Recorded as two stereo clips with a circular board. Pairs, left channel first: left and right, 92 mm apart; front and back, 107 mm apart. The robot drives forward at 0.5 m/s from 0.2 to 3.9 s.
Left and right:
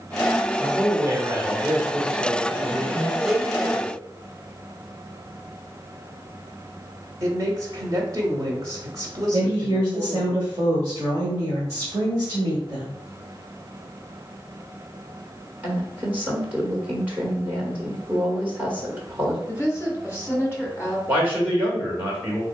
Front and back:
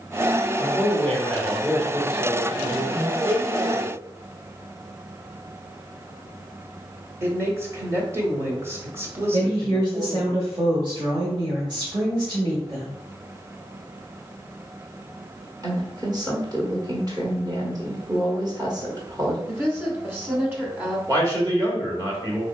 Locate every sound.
0.6 s a man speaking: 50° right, 1.3 m; by 3.1 s 145° right, 1.4 m
3.2 s a blender: 170° right, 0.7 m; by 4.0 s 175° right, 0.9 m
7.2 s a man speaking: 125° right, 1.2 m
9.3 s a woman speaking: 145° right, 1.5 m
15.6 s a woman speaking: 155° right, 1.5 m
19.5 s a woman speaking: 130° left, 1.4 m
21.1 s a man speaking: 145° right, 1.7 m